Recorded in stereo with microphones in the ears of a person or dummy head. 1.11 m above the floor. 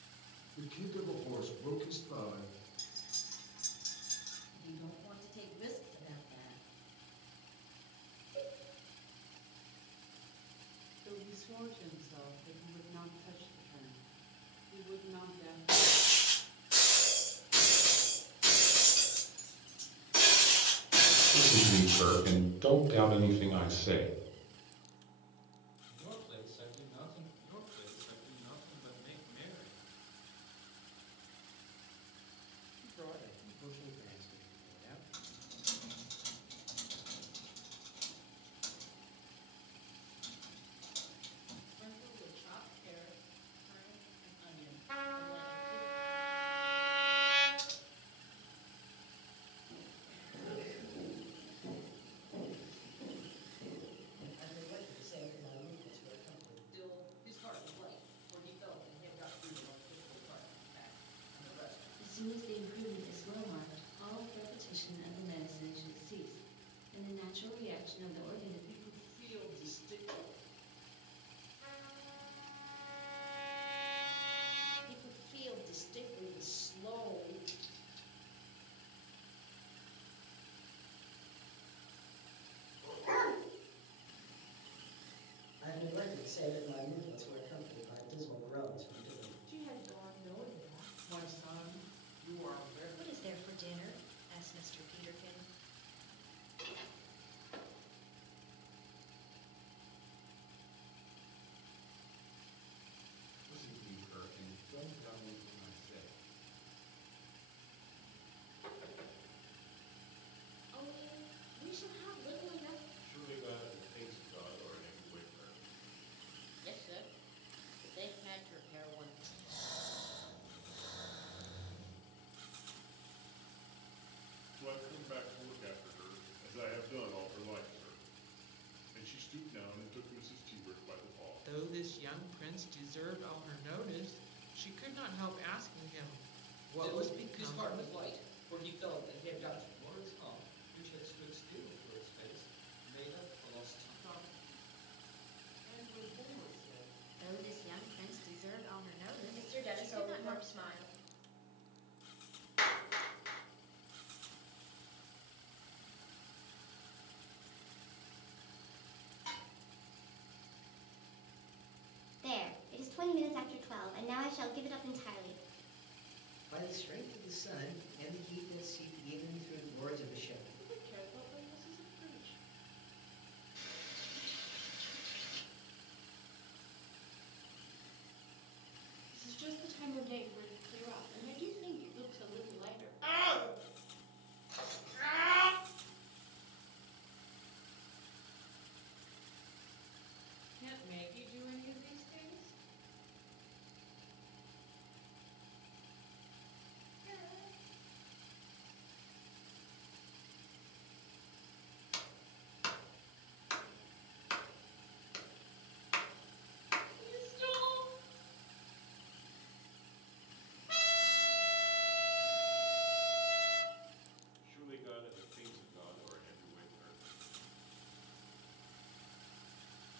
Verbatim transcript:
The kick of a horse broke his thigh. You don't want to take risks about that. So he swore to himself that he would not touch the tram. He would not damage it. Listen to me, Kirk, and don't doubt anything I say. Your place, I do nothing. Your place, I do nothing but make merry. He brought a bushel basket and poured out. Sprinkle with chopped carrots, turnips, and onions, and let it cook. As they went to the San Fernando Lucas, where Kemp was still, his heart was light, for he felt that he had got through the most difficult part of his task, and the rest. As soon as the improvement is well marked, all repetition of the medicine should cease, and the natural reaction of the organism. He could feel distinctly. He could feel distinctly the slow. I have neglected to say that my movements were accompanied by dismal groans from Dewey. She had gone knowing that. My son, you are very... What is there for dinner? Asked Mister Peterkin. Listen to me, Kirk, and don't doubt anything I say. Only we shall have little enough. Surely God has a taste bud or an egg whipper. Yes, sir. But they've had to repair one. So I've come back to look after her, as I have done all her life, sir. And she stooped down and took Missus T-Bird by the paw. Though this young prince deserved all her notice, she could not help asking him what Still, was become. His heart was light, for he felt that he had got to Laura's tongue, which had stood still for a space, made up the lost tongue. And when Homer said, though this young prince deserved all her notice, Mister Dennis could not help smile. There, it is twenty minutes after twelve, and now I shall give it up entirely. By the strength of the sun, and the heat that seeped even through the boards of the ship. Who cares about when this is a fridge? This is just the time of day for it to clear up, and I do think it looks a little lighter. Ah! Ah! Can't Maggie do any of these things? God as a face of God or an every way person.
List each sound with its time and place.
0.6 s a man speaking: 30° left (ahead or behind), 0.8 m
2.8 s cutlery clinking: 75° left (ahead or behind), 1.5 m
4.5 s a woman speaking: 70° left (ahead or behind), 0.5 m
8.3 s a cowbell: 10° right (ahead or behind), 1.0 m
11.1 s a woman speaking: 10° right (ahead or behind), 0.7 m
15.7 s breaking glass: 35° left (ahead or behind), 1.0 m
21.3 s a man speaking: 30° right (ahead or behind), 0.9 m
25.9 s a man speaking: 25° left (ahead or behind), 1.9 m
27.3 s a man speaking: 70° left (ahead or behind), 0.6 m
32.8 s a man speaking: 20° left (ahead or behind), 0.5 m
35.1 s typing on a keyboard: 35° left (ahead or behind), 1.2 m
41.7 s a woman speaking: 30° left (ahead or behind), 1.9 m
44.9 s a trumpet: 5° left (ahead or behind), 1.0 m
47.6 s scissors: 10° left (ahead or behind), 0.7 m
49.7 s footsteps: 25° right (ahead or behind), 1.2 m; by 54.3 s 45° left (ahead or behind), 1.9 m
54.4 s a man speaking: 35° left (ahead or behind), 1.9 m
56.7 s a man speaking: 20° left (ahead or behind), 0.9 m
62.0 s a woman speaking: 45° left (ahead or behind), 1.4 m
68.7 s a woman speaking: 55° left (ahead or behind), 1.2 m
70.1 s a thud: 40° left (ahead or behind), 2.0 m
71.6 s a trumpet: 45° left (ahead or behind), 1.9 m
74.9 s a woman speaking: 35° left (ahead or behind), 0.7 m
77.5 s a crack: 50° left (ahead or behind), 1.6 m
82.8 s a dog barking: 60° left (ahead or behind), 1.5 m
85.6 s a man speaking: 65° left (ahead or behind), 1.4 m
89.5 s a woman speaking: 25° left (ahead or behind), 1.9 m
91.1 s a woman speaking: 50° left (ahead or behind), 1.3 m
93.0 s a woman speaking: 35° right (ahead or behind), 0.7 m
96.6 s dishes clattering: 10° left (ahead or behind), 1.1 m
103.5 s a man speaking: 70° left (ahead or behind), 1.3 m
108.6 s knocking: 30° left (ahead or behind), 1.7 m
110.7 s a woman speaking: 20° right (ahead or behind), 0.7 m
113.0 s a man speaking: 25° left (ahead or behind), 1.0 m
116.6 s a man speaking: 20° right (ahead or behind), 0.5 m
119.2 s breathing: 30° left (ahead or behind), 1.0 m
124.6 s a man speaking: 5° right (ahead or behind), 0.5 m
131.4 s a woman speaking: 60° right (ahead or behind), 0.6 m
136.8 s a man speaking: 35° left (ahead or behind), 1.0 m
139.8 s a man speaking: 70° left (ahead or behind), 1.1 m
144.0 s a man speaking: 40° right (ahead or behind), 0.9 m
147.2 s a woman speaking: 55° right (ahead or behind), 0.5 m
149.3 s a woman speaking: 5° right (ahead or behind), 1.6 m
152.6 s a clap: 50° left (ahead or behind), 0.5 m
159.2 s dishes clattering: 40° left (ahead or behind), 0.8 m
162.2 s a woman speaking: centre (ahead or behind), 0.7 m
166.5 s a man speaking: 40° left (ahead or behind), 0.8 m
170.5 s a woman speaking: 15° right (ahead or behind), 0.7 m
173.6 s a running tap: 50° left (ahead or behind), 1.4 m
179.1 s a woman speaking: 20° right (ahead or behind), 0.6 m
183.0 s a scream: 25° left (ahead or behind), 1.1 m
184.5 s a drawer: 55° left (ahead or behind), 0.8 m
190.6 s a woman speaking: 50° left (ahead or behind), 0.8 m
197.0 s a child speaking: 60° left (ahead or behind), 1.5 m
201.9 s a clap: 75° left (ahead or behind), 0.7 m
207.0 s crying: 25° right (ahead or behind), 1.2 m
210.7 s a trumpet: 65° left (ahead or behind), 1.5 m
214.4 s a man speaking: 15° left (ahead or behind), 0.8 m